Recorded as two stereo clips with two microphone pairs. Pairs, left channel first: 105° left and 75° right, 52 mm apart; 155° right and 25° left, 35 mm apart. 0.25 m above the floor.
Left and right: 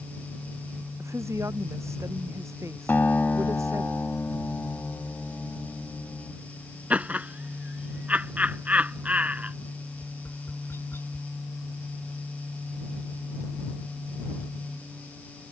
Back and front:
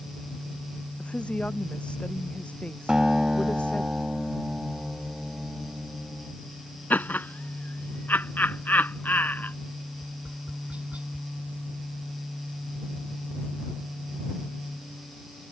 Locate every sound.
1.0 s a woman speaking: 100° right
2.9 s a guitar: 90° left
6.9 s laughter: 135° right
9.9 s tapping: 75° left